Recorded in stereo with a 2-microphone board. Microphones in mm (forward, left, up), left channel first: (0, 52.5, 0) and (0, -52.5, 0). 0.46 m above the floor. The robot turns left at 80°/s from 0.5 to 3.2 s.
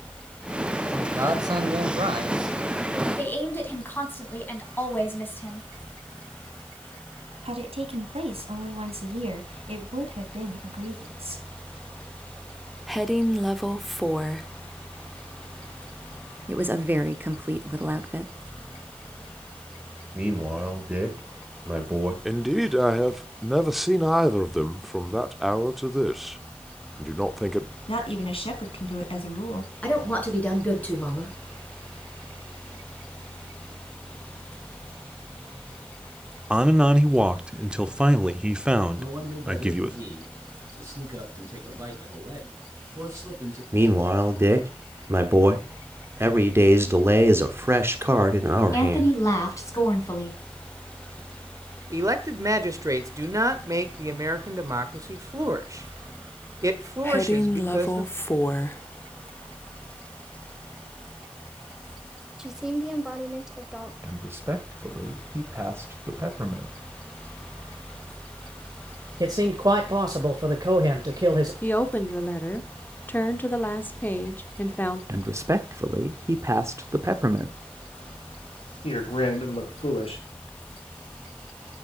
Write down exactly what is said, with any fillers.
God send wind rise. They aimed at him constantly and always missed him. Had it taken place only once a year, it would have been a grievance. Heading level four. It was a very complete little outfit. Meanwhile, Dick, my boy... Indeed, I have never seen either of them from that hour to this. I do not think it... Not even a shepherd can do it as a rule. I don't want to be done good to, Mama. On and on he walked until finally he found a Givewith. Meanwhile, Dick, my boy, every day's delay is a fresh card in our hand. Anthony laughed scornfully. Elected magistrates do not make the American democracy flourish. It flourishes Heading because level four. To seem the embodiment of dog. And respectfully, he passed the peppermint. It seemed quite possible for the Kohen to kill his... He opened the letter, turned to the last page, and found... And respectfully, he passed the peppermint. Peter grinned and looked foolish.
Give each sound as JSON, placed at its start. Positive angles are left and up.
{"t": 1.0, "sound": "a man speaking", "azimuth_deg": -10, "distance_m": 2.0}
{"t": 3.2, "sound": "a woman speaking", "side_deg": 15, "distance_m": 3.5}
{"t": 7.5, "sound": "a woman speaking", "side_deg": -75, "distance_m": 3.5}
{"t": 12.9, "sound": "a woman speaking", "side_deg": 0, "distance_m": 1.0}
{"t": 16.5, "sound": "a woman speaking", "side_deg": -20, "distance_m": 0.8}
{"t": 20.1, "sound": "a man speaking", "side_deg": -10, "distance_m": 2.0}
{"t": 22.2, "sound": "a man speaking", "side_deg": 0, "distance_m": 0.7}
{"t": 27.9, "sound": "a woman speaking", "side_deg": 60, "distance_m": 4.0}
{"t": 29.8, "sound": "a woman speaking", "side_deg": 15, "distance_m": 5.0}
{"t": 36.5, "sound": "a man speaking", "side_deg": -10, "distance_m": 0.8}
{"t": 39.0, "sound": "a man speaking", "side_deg": -25, "distance_m": 4.5}
{"t": 43.7, "sound": "a man speaking", "side_deg": -25, "distance_m": 1.4}
{"t": 48.7, "sound": "a woman speaking", "side_deg": 30, "distance_m": 4.0}
{"t": 51.9, "sound": "a man speaking", "side_deg": -30, "distance_m": 1.6}
{"t": 57.0, "sound": "a woman speaking", "side_deg": 20, "distance_m": 0.8}
{"t": 62.4, "sound": "a woman speaking", "side_deg": -5, "distance_m": 1.6}
{"t": 64.0, "sound": "a man speaking", "side_deg": -25, "distance_m": 1.8}
{"t": 69.2, "sound": "a man speaking", "side_deg": -40, "distance_m": 1.4}
{"t": 71.6, "sound": "a woman speaking", "side_deg": 15, "distance_m": 1.2}
{"t": 75.1, "sound": "a man speaking", "side_deg": -30, "distance_m": 0.9}
{"t": 78.8, "sound": "a man speaking", "side_deg": 65, "distance_m": 2.5}